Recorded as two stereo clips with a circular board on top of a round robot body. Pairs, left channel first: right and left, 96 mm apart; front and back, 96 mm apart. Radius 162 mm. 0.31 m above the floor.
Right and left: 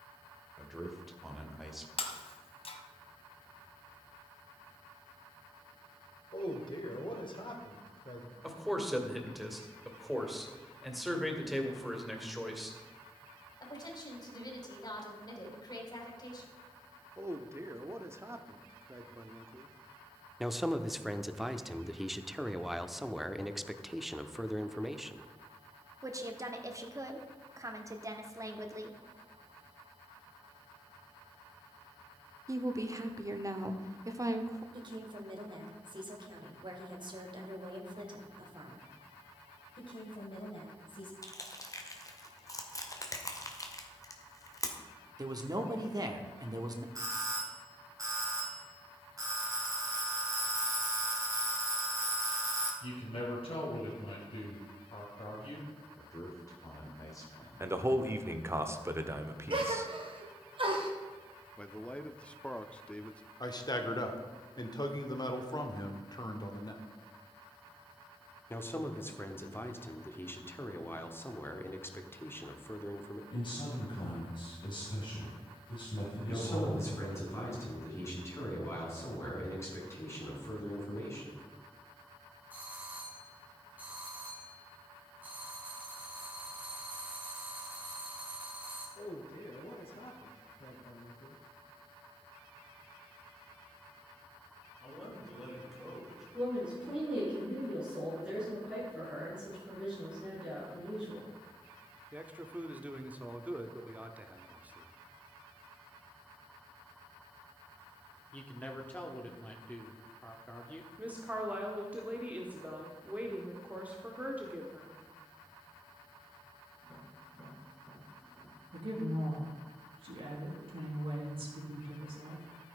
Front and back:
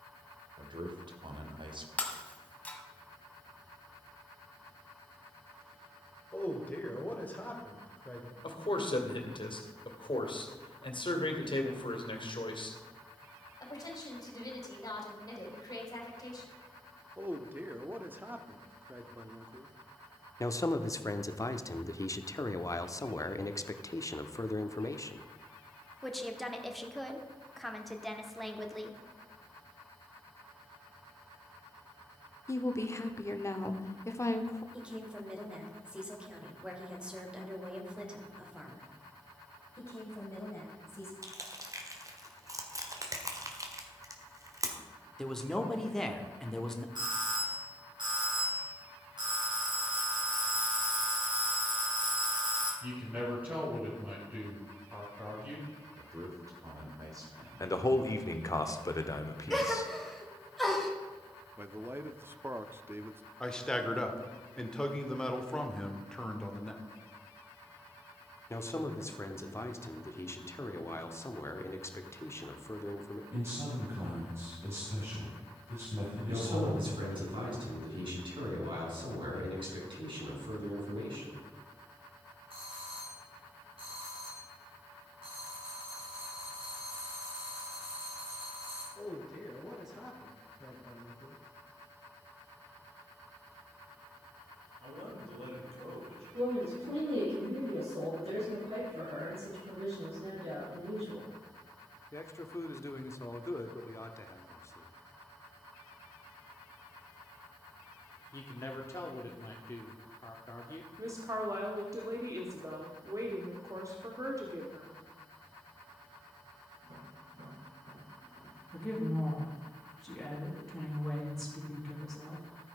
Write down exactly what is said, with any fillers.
adrift on an ice. Oh dear, what has happened? Of course, said the hypnotist. Of course. And surveyed the table for his next choice. A pretension to divinity not admitted creates affectation. Oh dear, what has happened? Cried Clemente. Now some of his friends advised him that he should tarry a while somewhere in expectation of further information. Would she have done it if she could? Commented Dennis languidly. He will be happier now, if I am... He came from Middleneck, Cecil County, where he had served under William Clinton, a farmer. He came from Middleneck, Cecil... There was nobody there, and there was no... You can never tell what it might do, argue. Adrift on an ice pan. And the whole evening cost but a dime apiece. By the light of the sparks, David... I staggered up, and tugging the metal from him, turned on the neck. Now some of his friends advised him that he should tarry a while somewhere in expectation of further information. In some climates, especially, this method is... Now some of his friends advised him that he should tarry a while somewhere in expectation of further information. Oh dear, what has happened? I wanted to let it go. Woman is plainly a convivial soul, but there's no pipe for her, and such provision is no doubt unusual. The extra food is doing us all good, but we ought to have more sleep. You can never tell what it might do, argue. Miss Carlyle looked at Lady Isabel, waiting, of course, for her to give her. Forgive them all, she added, turning away and speaking to herself.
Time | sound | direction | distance
0.6 | a man speaking | straight behind | 2 m
2.0 | breaking glass | 75° right | 1.4 m
6.3 | a man speaking | 70° right | 2 m
8.4 | a man speaking | straight ahead | 2 m
13.6 | a woman speaking | 50° right | 3 m
17.2 | a man speaking | 125° left | 1.2 m
20.4 | a man speaking | 5° left | 0.9 m
26.0 | a woman speaking | 90° left | 1.7 m
32.5 | a woman speaking | 50° left | 1.3 m
34.7 | a woman speaking | 100° left | 2.5 m
39.8 | a woman speaking | 65° right | 2.5 m
41.2 | crushing | 135° right | 1.8 m
45.2 | a man speaking | 80° left | 1.4 m
47.0 | a doorbell | 140° left | 4 m
52.8 | a man speaking | 105° right | 3 m
56.0 | a man speaking | 135° right | 1.9 m
57.6 | a man speaking | 40° left | 1.3 m
59.5 | a gasp | 90° left | 2 m
61.6 | a man speaking | 150° right | 0.9 m
63.4 | a man speaking | 80° right | 1.7 m
68.5 | a man speaking | 40° right | 1.5 m
73.3 | a man speaking | 120° right | 3 m
76.3 | a man speaking | 150° right | 5.5 m
82.5 | a doorbell | 165° left | 5.5 m
89.0 | a man speaking | 95° right | 3.5 m
94.8 | a man speaking | straight behind | 6 m
96.3 | a woman speaking | 170° left | 5.5 m
102.1 | a man speaking | 30° left | 1.2 m
108.3 | a man speaking | 30° right | 1.4 m
111.0 | a woman speaking | 155° left | 1.7 m
116.8 | tapping | 175° left | 6.5 m
118.7 | a woman speaking | 85° left | 4 m